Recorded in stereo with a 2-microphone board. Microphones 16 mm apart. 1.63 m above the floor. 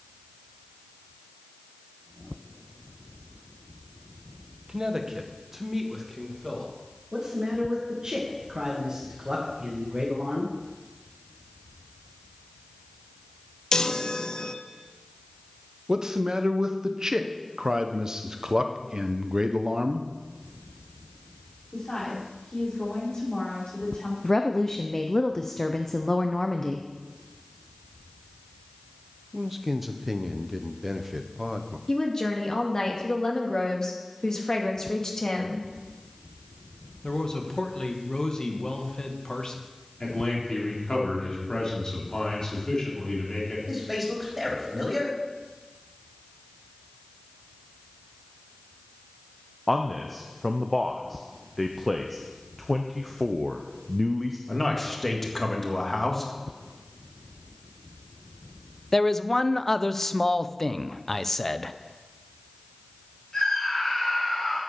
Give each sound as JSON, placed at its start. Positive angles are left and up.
{"t": 4.7, "sound": "a man speaking", "side_deg": -55, "distance_m": 1.4}
{"t": 7.1, "sound": "a man speaking", "side_deg": -60, "distance_m": 2.5}
{"t": 13.7, "sound": "a chime", "side_deg": 60, "distance_m": 0.7}
{"t": 15.9, "sound": "a man speaking", "side_deg": -55, "distance_m": 1.0}
{"t": 21.7, "sound": "a woman speaking", "side_deg": 85, "distance_m": 4.0}
{"t": 24.2, "sound": "a woman speaking", "side_deg": 30, "distance_m": 0.6}
{"t": 29.3, "sound": "a man speaking", "side_deg": -15, "distance_m": 1.0}
{"t": 31.9, "sound": "a woman speaking", "side_deg": 50, "distance_m": 2.0}
{"t": 37.0, "sound": "a man speaking", "side_deg": 60, "distance_m": 1.6}
{"t": 40.0, "sound": "a man speaking", "side_deg": 55, "distance_m": 3.5}
{"t": 43.7, "sound": "a man speaking", "side_deg": 0, "distance_m": 5.0}
{"t": 49.7, "sound": "a man speaking", "side_deg": 0, "distance_m": 0.8}
{"t": 54.5, "sound": "a man speaking", "side_deg": 20, "distance_m": 1.8}
{"t": 58.9, "sound": "a man speaking", "side_deg": 30, "distance_m": 0.6}
{"t": 63.3, "sound": "a scream", "side_deg": 50, "distance_m": 5.5}